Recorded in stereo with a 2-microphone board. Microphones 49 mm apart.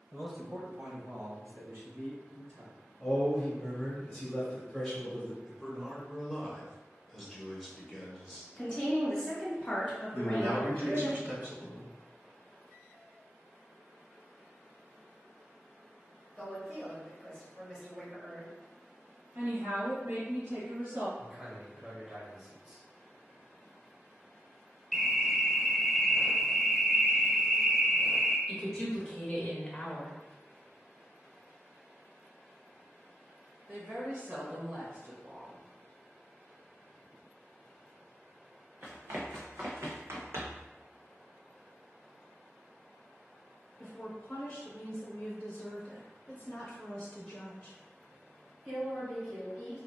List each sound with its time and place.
0.1 s a man speaking: 35° right (ahead or behind), 1.2 m; by 2.7 s 65° right (ahead or behind), 3 m
3.0 s a man speaking: 10° left (ahead or behind), 1.3 m
5.5 s a man speaking: centre (ahead or behind), 0.9 m
8.6 s a woman speaking: 20° left (ahead or behind), 1.5 m
10.1 s a man speaking: 45° right (ahead or behind), 1.5 m
16.4 s a woman speaking: 10° right (ahead or behind), 1.5 m
19.4 s a woman speaking: 35° right (ahead or behind), 1.7 m
21.2 s a man speaking: 15° right (ahead or behind), 1.0 m
24.9 s an alarm: centre (ahead or behind), 0.5 m
28.5 s a woman speaking: 20° left (ahead or behind), 0.9 m
33.7 s a woman speaking: 35° right (ahead or behind), 1.0 m
38.8 s running footsteps: 35° right (ahead or behind), 1.3 m; by 40.7 s 75° right (ahead or behind), 1.0 m
43.8 s a woman speaking: 20° left (ahead or behind), 0.9 m
48.6 s a woman speaking: 20° right (ahead or behind), 1.9 m